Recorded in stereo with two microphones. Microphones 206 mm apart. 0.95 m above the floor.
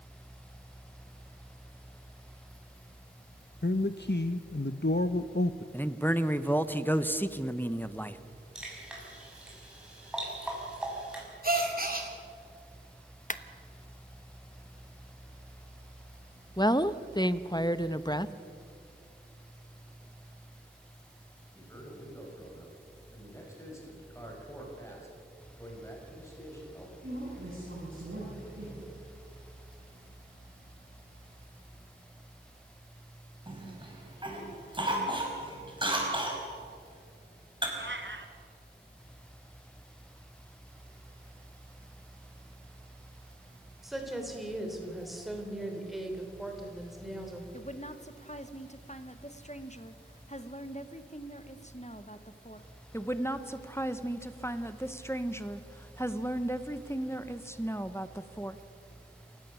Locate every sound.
3.6 s a man speaking: 55° left (ahead or behind), 0.6 m
5.7 s a man speaking: 10° left (ahead or behind), 0.7 m
8.6 s dripping: 5° right (ahead or behind), 5.5 m
11.4 s a gasp: 45° right (ahead or behind), 2.5 m
13.3 s a clap: 40° left (ahead or behind), 0.9 m
16.6 s a woman speaking: 20° left (ahead or behind), 0.6 m
21.5 s a man speaking: 15° left (ahead or behind), 5.5 m
27.0 s a woman speaking: 65° right (ahead or behind), 9 m
33.5 s a cough: 25° right (ahead or behind), 5.5 m
37.8 s a cat meowing: 65° right (ahead or behind), 1.8 m
43.8 s a woman speaking: centre (ahead or behind), 3.5 m
47.5 s a woman speaking: 35° left (ahead or behind), 1.0 m
52.9 s a woman speaking: 15° left (ahead or behind), 0.9 m